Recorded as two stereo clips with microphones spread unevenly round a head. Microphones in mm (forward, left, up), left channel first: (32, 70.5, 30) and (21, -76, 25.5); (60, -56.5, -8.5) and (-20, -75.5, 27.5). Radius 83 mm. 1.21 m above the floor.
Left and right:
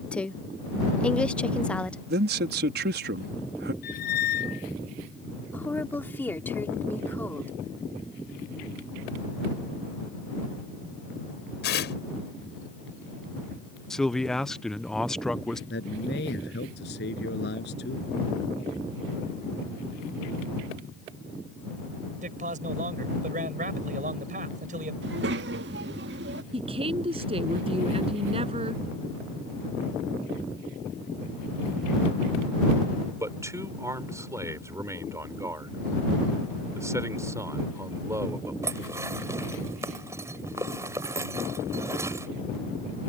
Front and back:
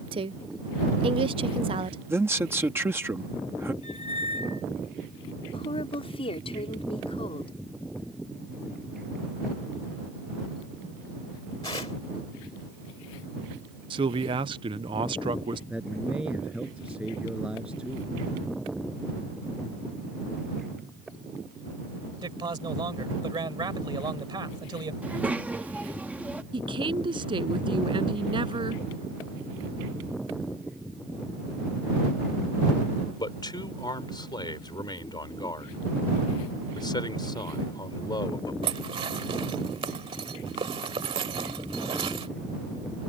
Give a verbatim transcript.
two. English chicken salad. Then said Sir Tristram. Horrible fear turned me cold. Sylvie asked in an awestruck whisper. That may have helped to save your lives too. Dick paused no longer, but ran rapidly along the path until he... He came to stay with you and he never... But two armed slaves remained on guard. The setting sun hung low above them.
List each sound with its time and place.
0.1 s a woman speaking: 170° left
2.1 s a man speaking: 100° right
3.8 s a squeak: 65° left
5.5 s a woman speaking: 10° left
11.6 s tearing paper: 80° left
13.9 s a man speaking: 175° left
15.7 s a man speaking: 110° left
22.2 s a man speaking: 140° right
25.0 s a child speaking: 95° right
26.5 s a woman speaking: 150° right
33.2 s a man speaking: 25° right
38.6 s dishes clattering: 170° right